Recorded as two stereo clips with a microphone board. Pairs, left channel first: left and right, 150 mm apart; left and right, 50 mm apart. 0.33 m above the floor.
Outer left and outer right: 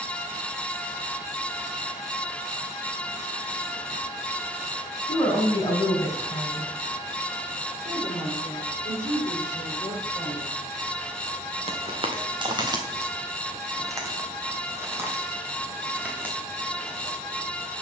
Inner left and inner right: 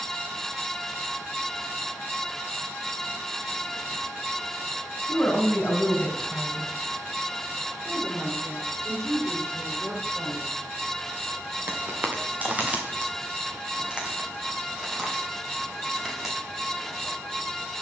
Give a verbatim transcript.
You were only a little bit tired. Hold on, Jack. Is you weekly? You're funny.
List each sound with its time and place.
5.1 s a woman speaking: 15° left (ahead or behind), 3 m
7.8 s a woman speaking: 65° right (ahead or behind), 5.5 m
11.7 s footsteps: 40° right (ahead or behind), 1.5 m; by 17.2 s 10° right (ahead or behind), 4 m